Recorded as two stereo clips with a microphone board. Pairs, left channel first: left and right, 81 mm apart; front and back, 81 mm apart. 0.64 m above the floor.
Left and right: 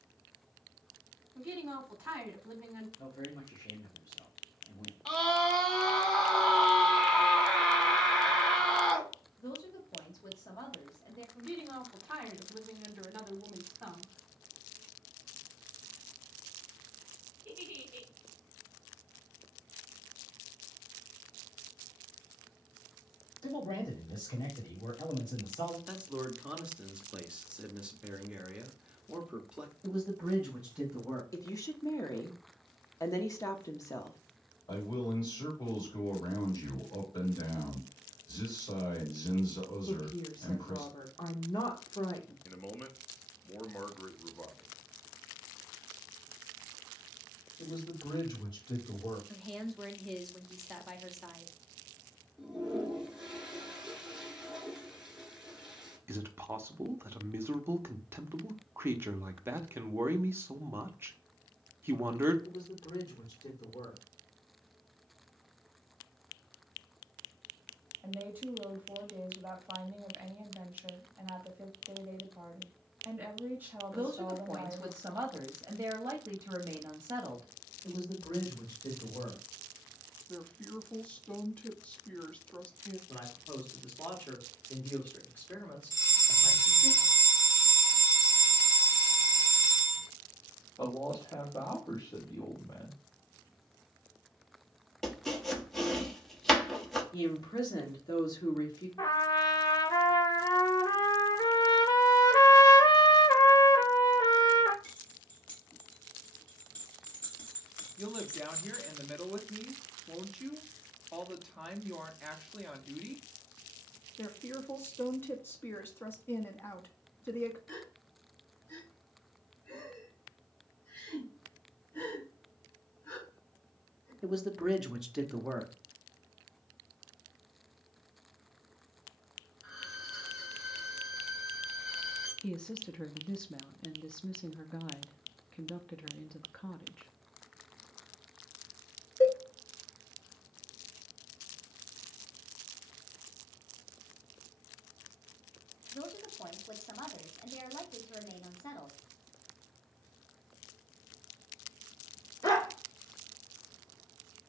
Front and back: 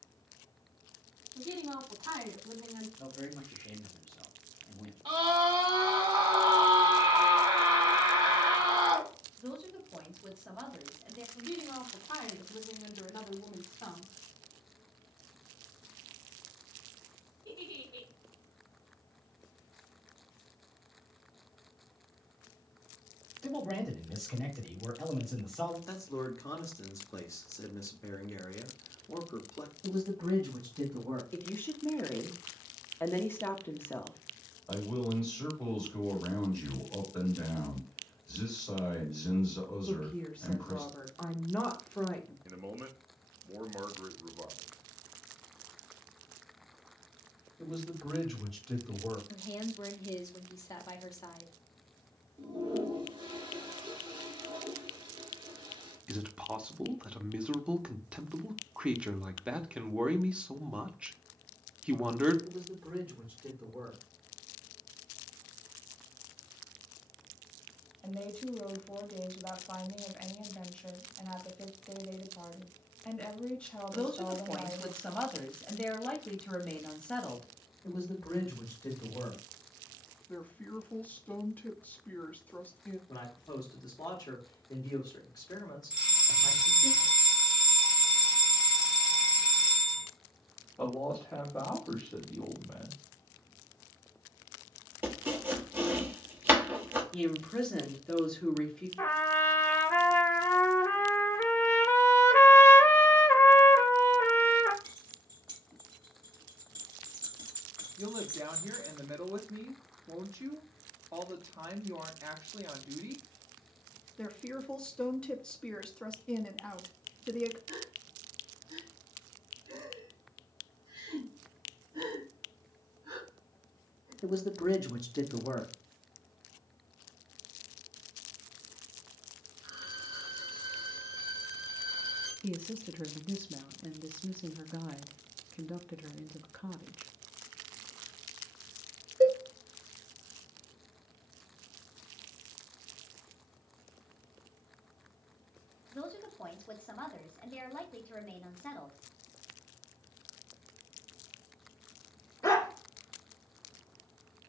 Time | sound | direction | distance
1.4 | a woman speaking | 165° right | 2.5 m
3.0 | a man speaking | 55° left | 1.2 m
5.0 | a scream | 170° left | 1.6 m
9.4 | a woman speaking | 100° left | 1.1 m
11.3 | a woman speaking | 20° right | 1.3 m
17.4 | a giggle | 160° right | 2.5 m
23.4 | a man speaking | 90° left | 1.9 m
25.9 | a man speaking | 20° right | 0.8 m
29.8 | a man speaking | 165° right | 2.5 m
31.3 | a woman speaking | 55° left | 0.8 m
34.7 | a man speaking | 75° left | 1.9 m
39.9 | a woman speaking | 70° left | 1.1 m
42.5 | a man speaking | 145° left | 0.7 m
47.6 | a man speaking | 85° left | 1.8 m
49.3 | a woman speaking | straight ahead | 0.8 m
52.4 | a toilet flushing | 175° right | 1.4 m
56.1 | a man speaking | 115° right | 0.6 m
62.4 | a man speaking | 110° left | 1.7 m
68.0 | a woman speaking | 60° right | 1.2 m
73.9 | a woman speaking | 70° right | 1.1 m
77.8 | a man speaking | 45° left | 2 m
80.3 | a woman speaking | 40° left | 0.8 m
83.1 | a man speaking | 25° left | 1.6 m
85.9 | a fire alarm | 105° left | 2.0 m
90.8 | a man speaking | 60° left | 1.5 m
95.0 | chopping | 170° left | 0.9 m
97.1 | a woman speaking | 75° left | 1.6 m
99.0 | a trumpet | 55° left | 0.6 m
104.8 | keys jangling | 160° left | 2.5 m
108.0 | a woman speaking | 175° right | 0.9 m
114.2 | a woman speaking | 65° left | 0.9 m
117.7 | a gasp | 160° left | 2.5 m
124.2 | a man speaking | 10° right | 0.8 m
129.6 | a violin | 170° right | 3 m
132.4 | a woman speaking | 155° left | 0.6 m
139.2 | a cowbell | 150° left | 2.5 m
145.9 | a woman speaking | 65° left | 1.2 m
152.4 | a dog barking | 45° left | 2 m